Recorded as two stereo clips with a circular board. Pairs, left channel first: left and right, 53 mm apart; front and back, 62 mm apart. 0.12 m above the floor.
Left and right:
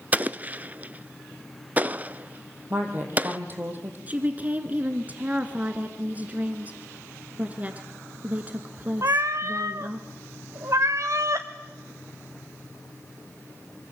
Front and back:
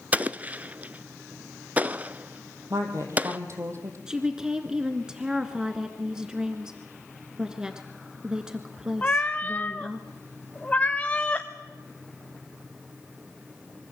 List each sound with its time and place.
0.1 s an explosion: 130° right, 0.5 m
2.7 s a woman speaking: 140° right, 3.5 m
4.1 s a woman speaking: 110° right, 1.3 m
9.0 s a cat meowing: 65° right, 2.0 m